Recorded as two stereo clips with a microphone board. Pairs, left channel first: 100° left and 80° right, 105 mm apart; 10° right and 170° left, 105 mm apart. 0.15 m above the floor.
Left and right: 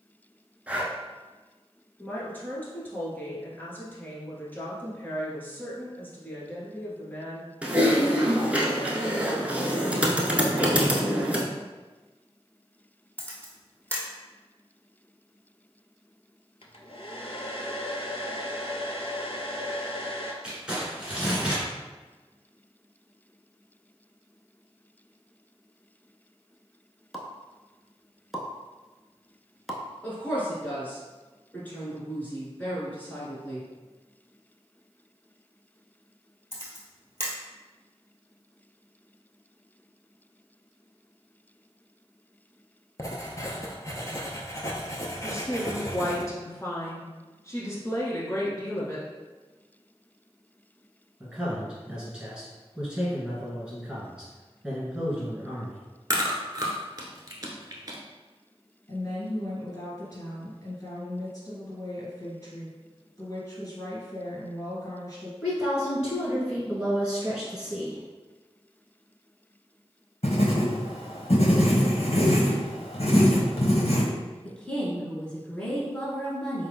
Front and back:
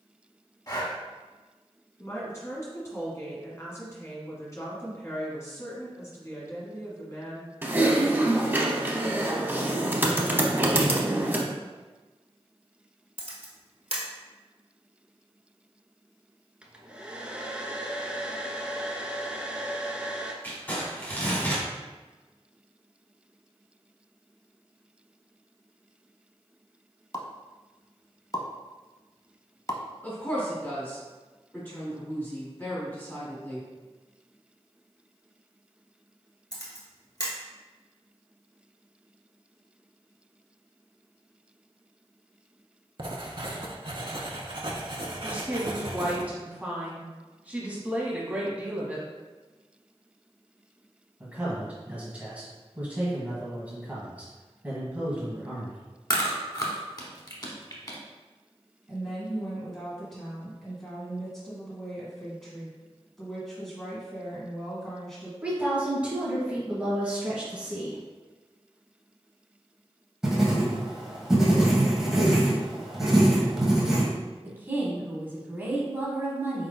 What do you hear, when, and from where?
0.7 s breathing: 15° right, 0.7 m
2.0 s a woman speaking: 35° left, 1.4 m
7.6 s typing on a keyboard: 140° right, 0.7 m
13.2 s a camera shutter: 175° left, 1.2 m
16.6 s a hair dryer: 90° left, 0.6 m
20.4 s crumpling: 15° right, 1.6 m
27.1 s a pop: 10° left, 0.6 m
30.0 s a woman speaking: 40° left, 1.8 m
36.5 s a camera shutter: 35° left, 1.3 m
43.0 s writing: 150° left, 0.6 m
45.2 s a woman speaking: 110° left, 1.2 m
51.2 s a man speaking: 145° right, 1.5 m
56.1 s chewing: 45° right, 0.8 m
58.9 s a woman speaking: 75° left, 1.8 m
65.4 s a woman speaking: 145° right, 1.3 m
70.2 s writing: 85° left, 1.2 m
74.5 s a woman speaking: 160° left, 1.1 m